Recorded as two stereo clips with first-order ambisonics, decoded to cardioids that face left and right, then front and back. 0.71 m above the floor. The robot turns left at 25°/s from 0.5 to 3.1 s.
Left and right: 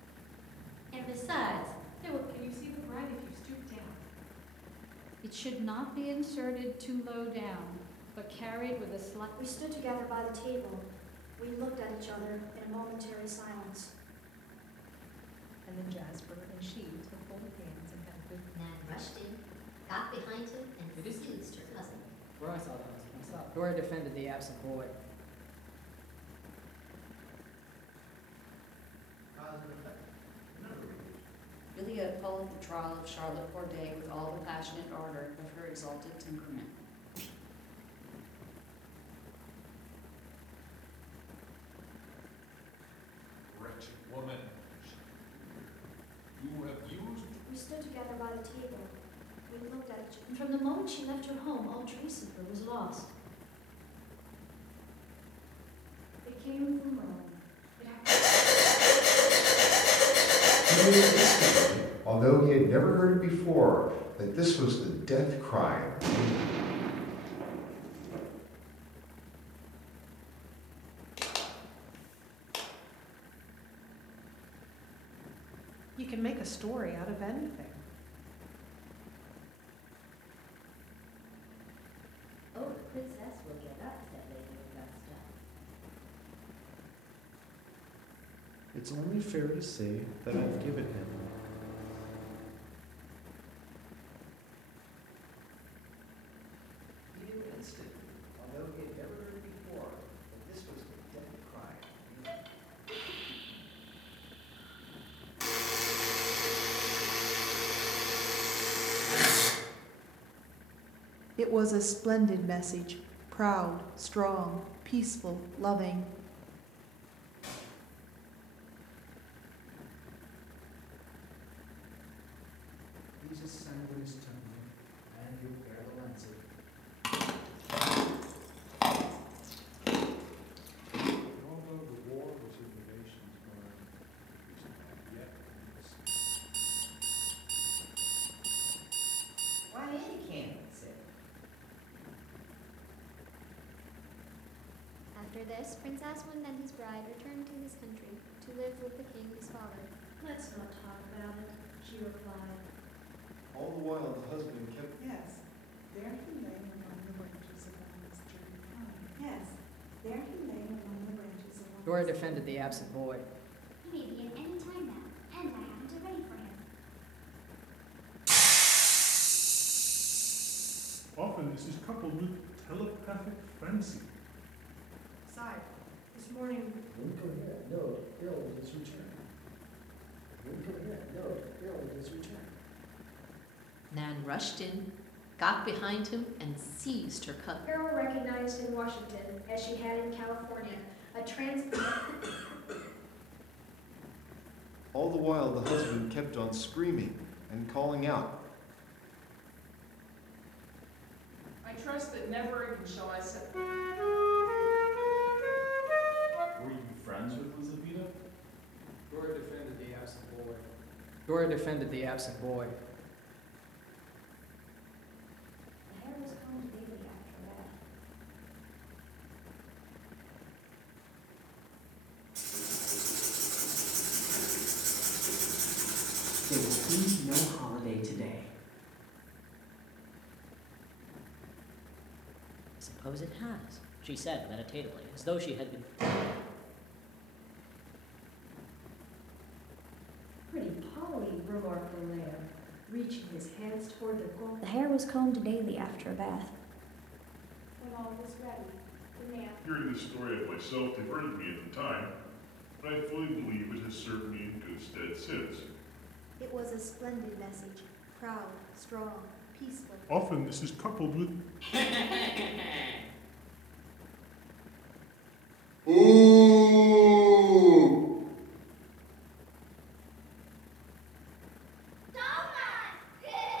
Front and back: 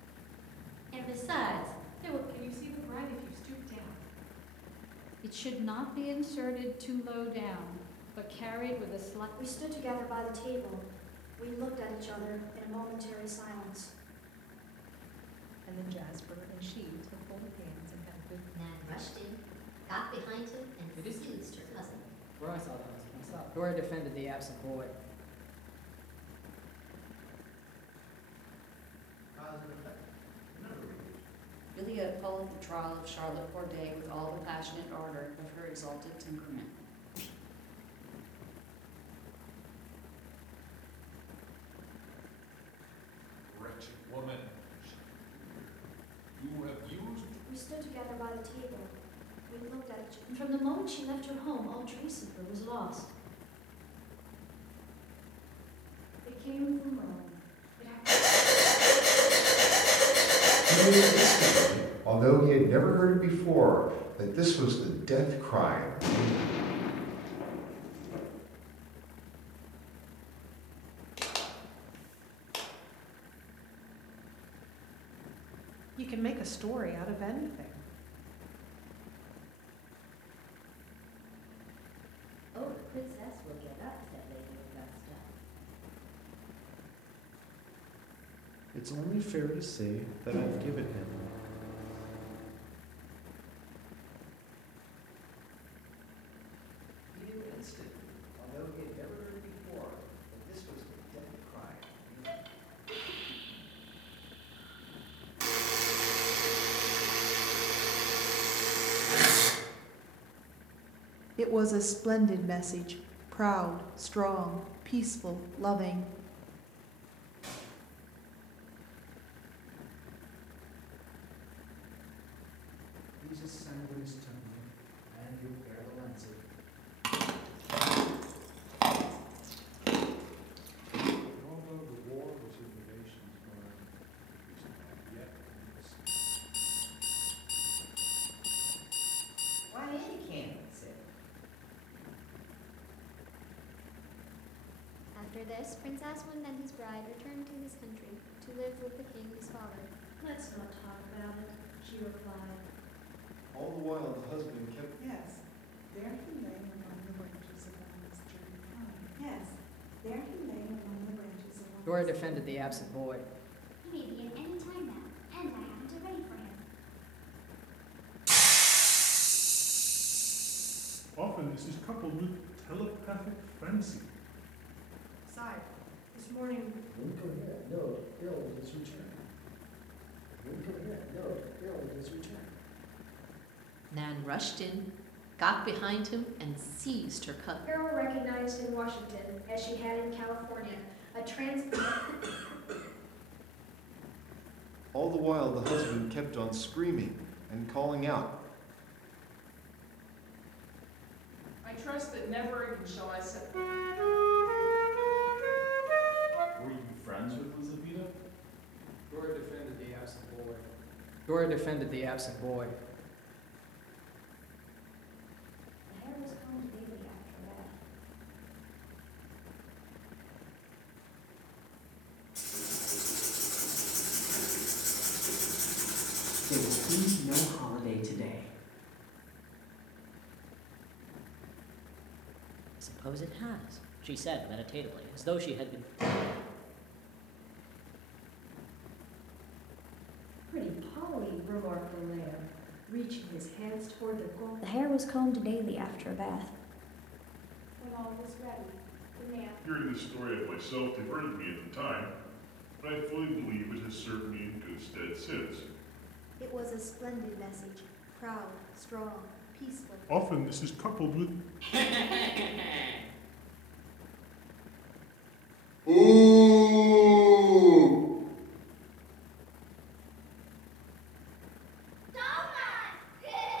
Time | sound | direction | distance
0.9 | a woman speaking | 145° right | 1.6 m
2.3 | a woman speaking | 175° right | 2 m
5.2 | a woman speaking | 5° right | 0.8 m
9.4 | a woman speaking | 105° right | 1.8 m
15.7 | a woman speaking | 175° left | 0.8 m
18.5 | a woman speaking | 130° left | 2 m
20.9 | a man speaking | 60° left | 1.2 m
23.6 | a man speaking | 80° right | 0.5 m
29.3 | a man speaking | 55° right | 2.5 m
31.8 | a woman speaking | 150° left | 1.0 m
37.2 | a clunk | 25° right | 0.5 m
43.5 | a man speaking | 145° left | 1.6 m
47.5 | a woman speaking | 100° left | 1.6 m
50.3 | a woman speaking | 75° left | 1.9 m
56.2 | a woman speaking | 50° right | 2 m
58.0 | breathing | 65° left | 1.6 m
60.7 | a man speaking | 165° left | 2.0 m
66.0 | an explosion | 35° right | 0.5 m
71.2 | a crack | 55° left | 1.4 m
76.0 | a woman speaking | 165° right | 0.7 m
82.5 | a woman speaking | 175° left | 1.0 m
88.7 | a man speaking | 125° right | 0.7 m
90.3 | a microwave | 75° left | 1.7 m
97.1 | a man speaking | 60° right | 3 m
101.8 | a hiss | 145° right | 1.6 m
105.4 | a buzzer | 170° left | 0.9 m
111.4 | a woman speaking | 110° right | 0.5 m
117.4 | a gunshot | 90° left | 3 m
123.2 | a man speaking | 85° left | 2.5 m
127.0 | chewing | 155° left | 0.7 m
131.3 | a man speaking | 95° left | 1.0 m
136.1 | an alarm clock | 50° right | 0.9 m
139.7 | a man speaking | 25° right | 1.5 m
145.2 | a woman speaking | 60° right | 0.6 m
150.2 | a woman speaking | 25° right | 1.3 m
153.5 | a man speaking | 95° right | 3 m
155.0 | a woman speaking | 115° left | 1.7 m
159.2 | a woman speaking | 60° right | 2.5 m
161.9 | a man speaking | 80° right | 0.5 m
163.8 | a woman speaking | 30° right | 1.9 m
168.3 | a hiss | 125° right | 1.4 m
171.2 | a man speaking | 125° right | 0.8 m
175.3 | a woman speaking | 150° right | 1.3 m
176.9 | a man speaking | 65° right | 3 m
180.3 | a man speaking | 25° right | 1.5 m
183.9 | a woman speaking | 150° left | 0.7 m
187.7 | a woman speaking | 115° left | 2.5 m
191.7 | a cough | 150° left | 2 m
194.9 | a man speaking | 120° left | 0.7 m
201.6 | a woman speaking | 70° right | 3 m
203.5 | a flute | straight behind | 0.8 m
206.6 | a man speaking | 85° right | 2.5 m
209.1 | a man speaking | 80° left | 1.9 m
211.3 | a man speaking | 115° right | 0.6 m
215.9 | a woman speaking | 55° right | 2.0 m
222.3 | writing | 65° right | 3 m
226.5 | a woman speaking | 5° left | 1.0 m
232.8 | a man speaking | 170° left | 0.5 m
236.0 | a door slam | 85° right | 2.5 m
240.5 | a woman speaking | 175° left | 1.0 m
244.6 | a woman speaking | 60° right | 0.6 m
247.8 | a woman speaking | 85° left | 2.0 m
249.6 | a man speaking | 110° left | 3 m
256.4 | a woman speaking | 95° right | 0.9 m
260.1 | a man speaking | 25° left | 0.6 m
261.6 | laughter | 170° left | 1.5 m
265.9 | a shout | 55° right | 2 m
272.1 | laughter | 130° right | 0.6 m